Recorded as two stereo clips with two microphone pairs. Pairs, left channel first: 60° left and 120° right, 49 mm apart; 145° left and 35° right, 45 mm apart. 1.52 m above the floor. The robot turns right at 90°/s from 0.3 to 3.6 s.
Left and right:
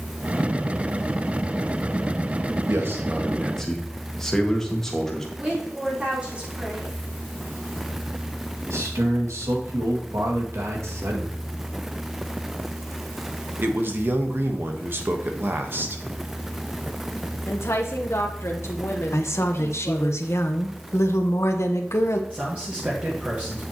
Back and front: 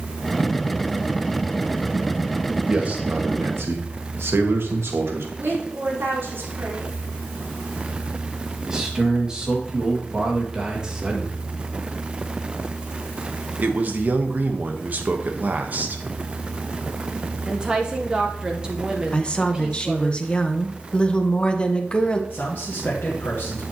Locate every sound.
2.7 s a man speaking: 105° right, 1.8 m; by 5.3 s 20° right, 1.8 m
5.4 s a woman speaking: 55° right, 4.5 m
8.7 s a man speaking: 105° right, 2 m
13.6 s a man speaking: 80° right, 1.2 m
17.5 s a woman speaking: 40° left, 0.9 m
19.1 s a woman speaking: 85° left, 1.1 m
22.3 s a man speaking: straight behind, 1.6 m